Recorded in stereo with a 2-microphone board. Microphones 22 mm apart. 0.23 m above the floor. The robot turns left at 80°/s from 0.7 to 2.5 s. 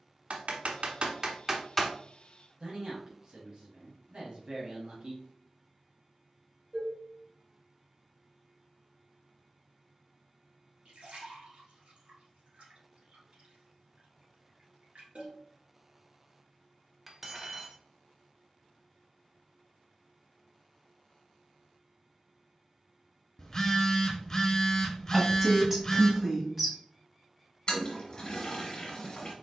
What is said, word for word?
"Dining out," said Missus Bennet. "That is very unlucky." Update complete.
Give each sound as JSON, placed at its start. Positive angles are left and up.
{"t": 0.3, "sound": "typing on a keyboard", "side_deg": -65, "distance_m": 0.7}
{"t": 2.6, "sound": "a man speaking", "side_deg": -35, "distance_m": 1.1}
{"t": 6.7, "sound": "dishes clattering", "side_deg": -65, "distance_m": 1.9}
{"t": 10.8, "sound": "a splash", "side_deg": -65, "distance_m": 1.8}
{"t": 17.1, "sound": "cutlery clinking", "side_deg": -5, "distance_m": 0.7}
{"t": 23.4, "sound": "a phone buzzing", "side_deg": 25, "distance_m": 0.8}
{"t": 25.1, "sound": "a woman speaking", "side_deg": -10, "distance_m": 1.4}
{"t": 27.7, "sound": "a toilet flushing", "side_deg": 35, "distance_m": 1.3}